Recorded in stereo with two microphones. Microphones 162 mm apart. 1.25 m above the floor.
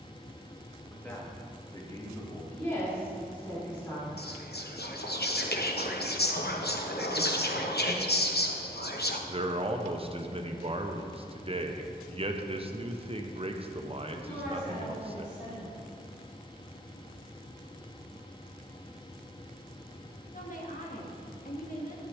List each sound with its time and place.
0.9 s a man speaking: 10° left (ahead or behind), 1.5 m; by 2.4 s 25° left (ahead or behind), 2.5 m
2.5 s a woman speaking: 15° left (ahead or behind), 3.5 m
4.2 s whispering: 80° left, 0.9 m
9.3 s a man speaking: 35° right (ahead or behind), 0.7 m
14.2 s a woman speaking: 70° left (ahead or behind), 3.5 m
20.3 s a woman speaking: 55° left (ahead or behind), 1.4 m